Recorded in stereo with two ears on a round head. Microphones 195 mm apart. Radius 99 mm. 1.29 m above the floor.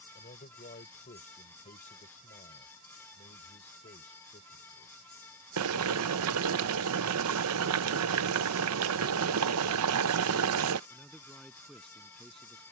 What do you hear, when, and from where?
0.1 s a man speaking: 40° left (ahead or behind)
5.6 s boiling: 80° right
10.9 s a man speaking: 5° left (ahead or behind)